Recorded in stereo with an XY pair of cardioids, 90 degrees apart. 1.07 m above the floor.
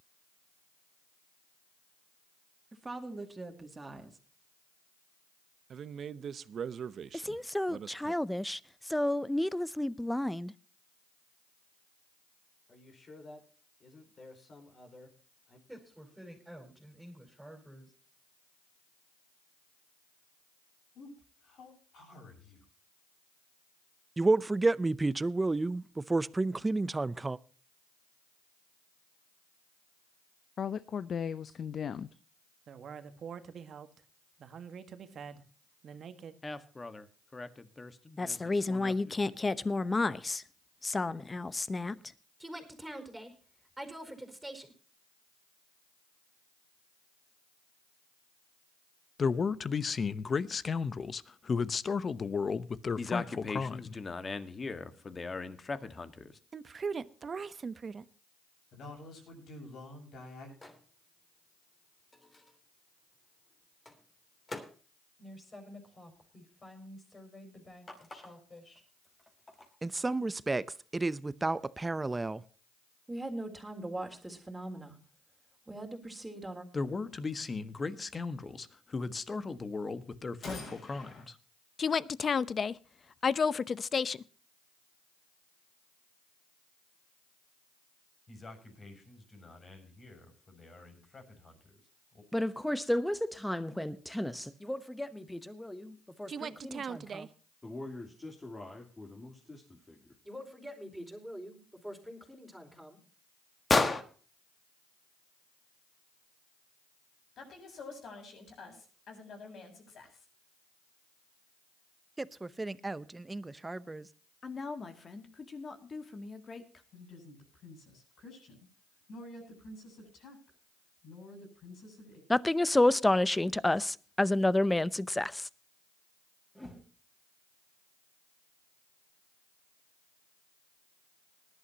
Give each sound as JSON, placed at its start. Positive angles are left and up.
{"t": 2.7, "sound": "a woman speaking", "azimuth_deg": -25, "distance_m": 2.0}
{"t": 5.7, "sound": "a man speaking", "azimuth_deg": -60, "distance_m": 0.8}
{"t": 7.1, "sound": "a woman speaking", "azimuth_deg": 0, "distance_m": 0.5}
{"t": 12.7, "sound": "a man speaking", "azimuth_deg": 40, "distance_m": 4.5}
{"t": 15.7, "sound": "a woman speaking", "azimuth_deg": -10, "distance_m": 4.5}
{"t": 20.9, "sound": "a man speaking", "azimuth_deg": 70, "distance_m": 8.0}
{"t": 24.2, "sound": "a man speaking", "azimuth_deg": -25, "distance_m": 0.6}
{"t": 30.6, "sound": "a woman speaking", "azimuth_deg": 55, "distance_m": 0.7}
{"t": 32.7, "sound": "a man speaking", "azimuth_deg": -65, "distance_m": 1.5}
{"t": 36.4, "sound": "a man speaking", "azimuth_deg": 20, "distance_m": 1.5}
{"t": 38.2, "sound": "a woman speaking", "azimuth_deg": 20, "distance_m": 1.0}
{"t": 42.4, "sound": "a woman speaking", "azimuth_deg": -10, "distance_m": 4.5}
{"t": 49.2, "sound": "a man speaking", "azimuth_deg": 40, "distance_m": 0.9}
{"t": 53.0, "sound": "a man speaking", "azimuth_deg": 30, "distance_m": 1.6}
{"t": 56.5, "sound": "a woman speaking", "azimuth_deg": -45, "distance_m": 0.9}
{"t": 58.7, "sound": "a man speaking", "azimuth_deg": 70, "distance_m": 8.5}
{"t": 60.6, "sound": "a microwave", "azimuth_deg": 25, "distance_m": 3.0}
{"t": 65.2, "sound": "a woman speaking", "azimuth_deg": 30, "distance_m": 6.0}
{"t": 67.9, "sound": "a running tap", "azimuth_deg": 25, "distance_m": 4.5}
{"t": 69.8, "sound": "a woman speaking", "azimuth_deg": -25, "distance_m": 0.6}
{"t": 73.1, "sound": "a woman speaking", "azimuth_deg": -15, "distance_m": 3.5}
{"t": 76.7, "sound": "a man speaking", "azimuth_deg": 30, "distance_m": 1.4}
{"t": 80.4, "sound": "a gunshot", "azimuth_deg": 65, "distance_m": 7.0}
{"t": 81.8, "sound": "a woman speaking", "azimuth_deg": 40, "distance_m": 0.7}
{"t": 88.3, "sound": "a man speaking", "azimuth_deg": 35, "distance_m": 6.5}
{"t": 92.3, "sound": "a woman speaking", "azimuth_deg": 0, "distance_m": 0.9}
{"t": 94.6, "sound": "a man speaking", "azimuth_deg": 5, "distance_m": 1.7}
{"t": 96.3, "sound": "a woman speaking", "azimuth_deg": -55, "distance_m": 1.0}
{"t": 97.6, "sound": "a man speaking", "azimuth_deg": 20, "distance_m": 3.0}
{"t": 100.2, "sound": "a man speaking", "azimuth_deg": -5, "distance_m": 5.0}
{"t": 103.7, "sound": "an explosion", "azimuth_deg": 25, "distance_m": 1.6}
{"t": 107.4, "sound": "a woman speaking", "azimuth_deg": 65, "distance_m": 7.5}
{"t": 112.2, "sound": "a woman speaking", "azimuth_deg": -20, "distance_m": 0.8}
{"t": 114.4, "sound": "a woman speaking", "azimuth_deg": 35, "distance_m": 2.5}
{"t": 116.9, "sound": "a woman speaking", "azimuth_deg": 65, "distance_m": 8.5}
{"t": 122.3, "sound": "a woman speaking", "azimuth_deg": 10, "distance_m": 0.7}
{"t": 126.5, "sound": "a whoosh", "azimuth_deg": 10, "distance_m": 5.5}